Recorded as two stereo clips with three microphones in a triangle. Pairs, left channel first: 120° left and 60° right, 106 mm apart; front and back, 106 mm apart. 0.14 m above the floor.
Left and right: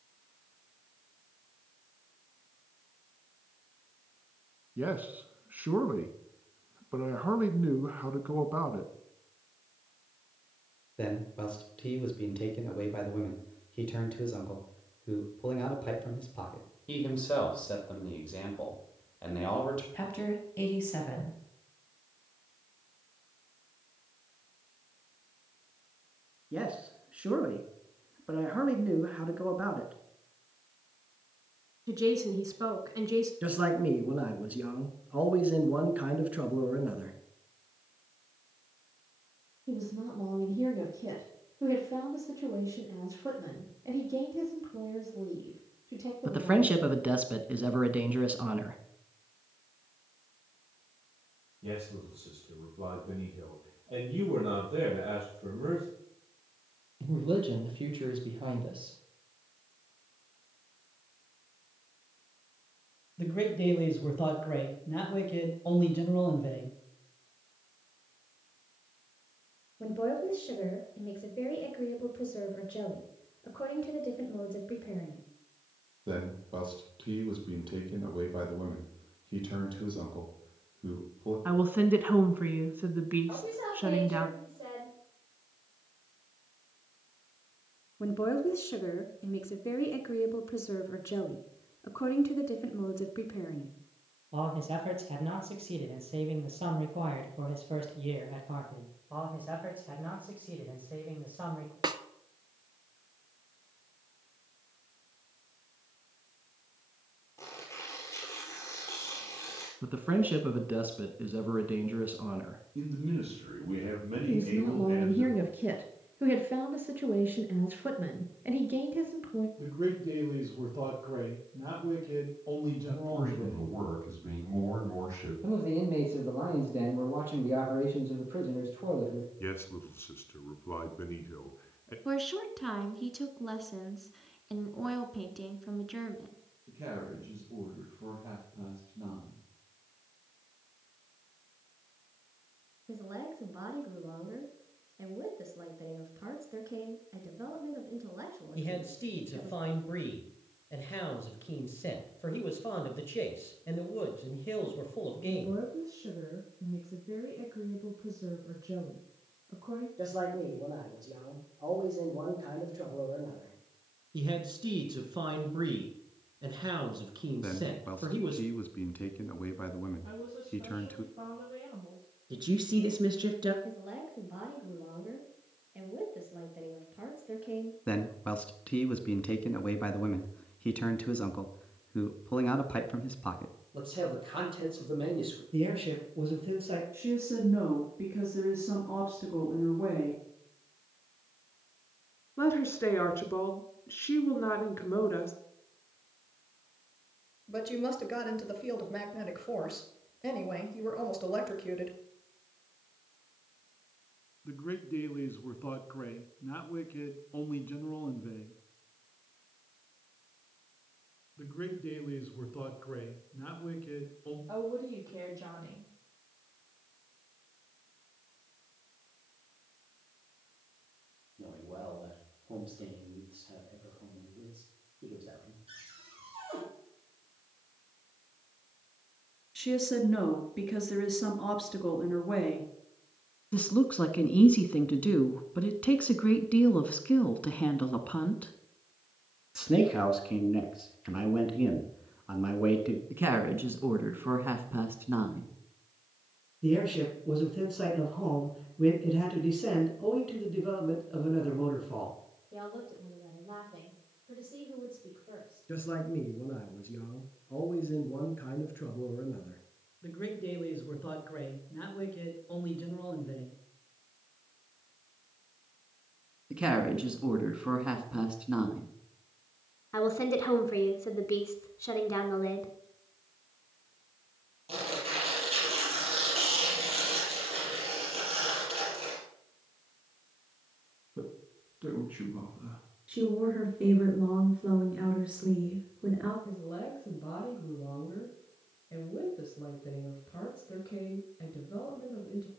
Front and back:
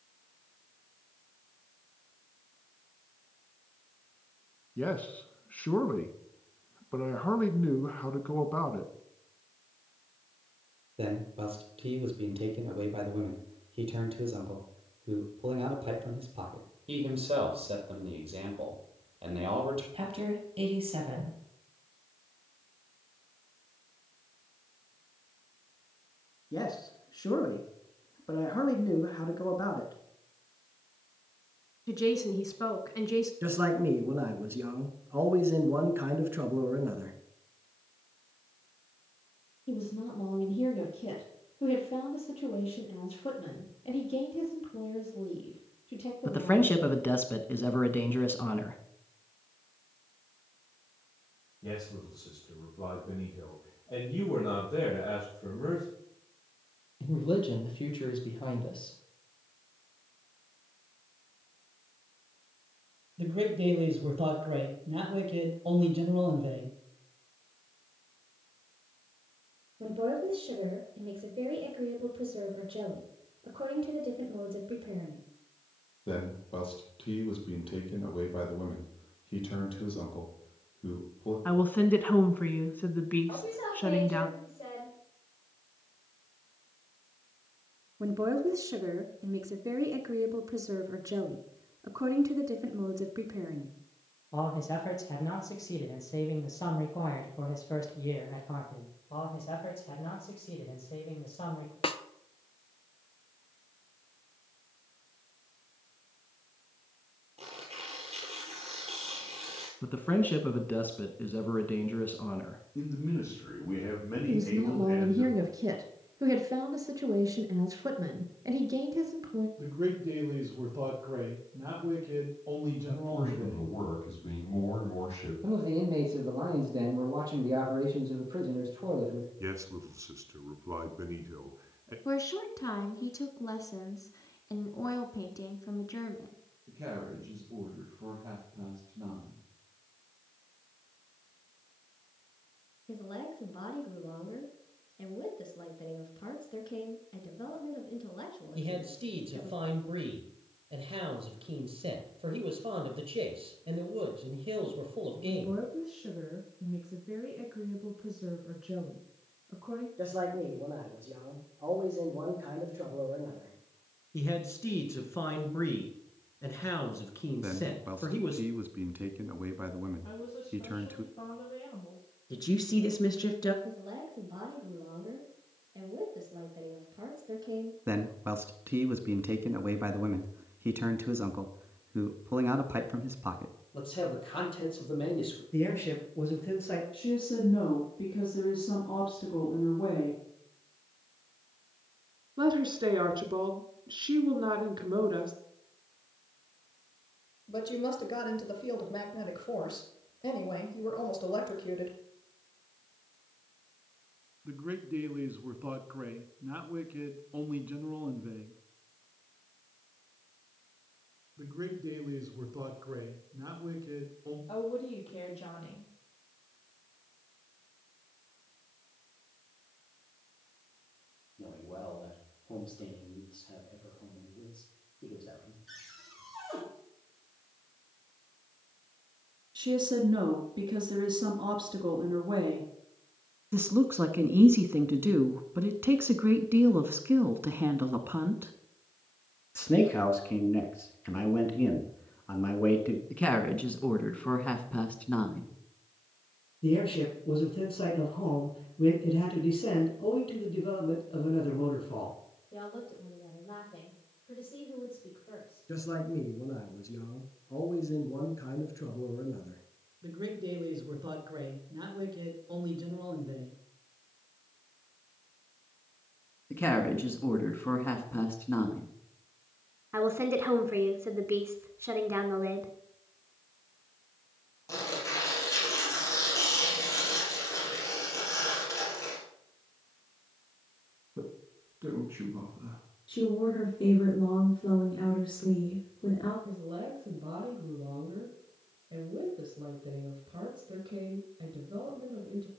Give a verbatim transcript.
Yes, surely, but I hardly knew how to go about it. Yes, surely, but I hardly knew how to go about it. Just like me when I was young, always in one kind of trouble or another. But the friendship of a despot is ever a dangerous honor. I will send it home for you, said the beast, shutting down. But the friendship of a despot is ever a dangerous honor. He was not long in hearing of Kit, who had found a situation as footman, and he gained his employment. The great dailies were thought great, not wicked, only A general and portion of the vague. work is being more and more shifted. Some of the inmates of the lion's den were watching the operations of the prisoner's toilet with. Yes, little sister, replied Benito. For a short time, he took lessons in oil painting from a German. The carriage is ordered for half past nine. His legs and body grew longer, and with the slightening of parts, there came a development of intellectual He had achievement steeds of that was fine breed, and hounds of keen scent, for he was fond of the chase, and the woods and hills were full of When game. boiled with sugar, it makes a very agreeable preserve or jelly. According Just like me when I was young, always in one kind of trouble or another. He had steeds of fine breed, and hounds of keen Then, scent, whilst for he was. tea was being taken away by the women, I was he turned especially to. fond of animals. Did you see this mischief done? His legs and body grew longer, and with the slightening of parts, there came. Then, whilst tea was being taken away by the women, he turned to his uncle, who, pulling out a pipe from his pocket. Let's have the contents of the manuscript. The airship was within sight. She has said no, because there is some obstacle in her way. Let her stay, Archibald. She will not incommode us. But you must have got into the field of magnetic force. Anyway, you were almost electrocuted. The great dailies were thought great, not wicked, only general and vague. The great dailies were thought great, not wicked, only. Oh, what do you care, Johnny? Knowing well that homestaying youths have ever home in the woods, he goes out and. She has said no, because there is some obstacle in her way. This looks like an easy thing to do, but it takes a great deal of skill to handle a punt. Snake House came next, and I went in, on my way to. The carriage is ordered for half past nine. The airship was within sight of home when it had to descend owing to the development of another motor fall. They all looked at one another, laughing, for to see who would speak first. Just like me when I was young, always in one kind of trouble or another. The great dailies were thought great, not wicked, only general and vague. The carriage is ordered for half past nine. I will send it home for you, said the beast, shutting down the lid. Don't you, Mother? She wore her favorite long flowing outer sleeve, when out his legs and body grew longer, and with this lengthening of parts there came a development of inter-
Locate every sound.
4.8 s a man speaking: 35° right, 1.0 m
11.0 s a man speaking: 160° right, 3 m
16.9 s a man speaking: 165° right, 4 m
19.9 s a woman speaking: 170° right, 3.5 m
26.5 s a man speaking: 15° left, 1.5 m
31.9 s a woman speaking: 30° right, 1.9 m
33.4 s a man speaking: 125° right, 1.6 m
39.7 s a woman speaking: 5° right, 4.5 m
46.2 s a man speaking: 10° right, 1.1 m
51.6 s a man speaking: 45° right, 5 m
57.0 s a man speaking: 30° right, 2.5 m
63.2 s a man speaking: 170° right, 3.5 m
69.8 s a woman speaking: 170° right, 2.5 m
76.1 s a man speaking: 25° right, 3.5 m
81.5 s a woman speaking: 30° right, 1.1 m
83.3 s a woman speaking: 20° right, 7.5 m
88.0 s a woman speaking: 160° left, 1.3 m
94.3 s a man speaking: 55° right, 3 m
99.1 s a man speaking: 15° left, 5 m
101.8 s a snare drum: 15° right, 0.6 m
107.4 s tearing paper: 175° right, 4 m
109.8 s a man speaking: 25° right, 1.0 m
112.8 s a man speaking: 65° right, 4.5 m
114.3 s a woman speaking: 130° right, 2.0 m
119.6 s a man speaking: 115° right, 5 m
122.9 s a man speaking: straight ahead, 6.5 m
125.4 s a man speaking: 125° right, 4.5 m
129.4 s a man speaking: 160° left, 1.3 m
132.1 s a woman speaking: 30° left, 1.5 m
136.7 s a woman speaking: 120° right, 3.5 m
142.9 s a woman speaking: 10° right, 2.5 m
148.6 s a man speaking: 175° right, 2.5 m
155.2 s a woman speaking: 95° right, 1.7 m
160.0 s a man speaking: 115° right, 6 m
164.1 s a man speaking: 50° right, 2 m
167.4 s a man speaking: 155° left, 1.1 m
170.0 s a woman speaking: 15° right, 6.5 m
172.3 s a woman speaking: 35° right, 1.8 m
173.6 s a woman speaking: 130° right, 3.5 m
177.9 s a man speaking: 175° left, 1.0 m
183.7 s a man speaking: 30° right, 4.5 m
185.5 s a man speaking: 65° right, 3 m
186.9 s a woman speaking: straight ahead, 2.5 m
192.4 s a woman speaking: 175° left, 1.4 m
197.5 s a woman speaking: 30° left, 2.5 m
204.4 s a man speaking: 140° left, 1.0 m
211.4 s a man speaking: straight behind, 2.0 m
214.5 s a woman speaking: straight ahead, 4 m
221.4 s a man speaking: 35° right, 5.5 m
225.7 s a cupboard door: 90° right, 5 m
229.6 s a woman speaking: 150° right, 2 m
233.5 s a woman speaking: 170° left, 1.0 m
239.6 s a man speaking: 15° left, 1.3 m
243.1 s a woman speaking: 50° right, 1.3 m
246.6 s a man speaking: 25° left, 5.5 m
252.5 s a woman speaking: 25° right, 6.5 m
255.7 s a man speaking: 50° left, 2.0 m
260.0 s a man speaking: 175° right, 2 m
266.5 s a woman speaking: 5° left, 1.6 m
269.9 s a woman speaking: 145° left, 1.3 m
274.7 s tearing paper: 60° right, 4.5 m
281.2 s a man speaking: 125° right, 2.0 m
283.1 s a woman speaking: 15° left, 2.5 m
286.4 s a woman speaking: straight behind, 2.5 m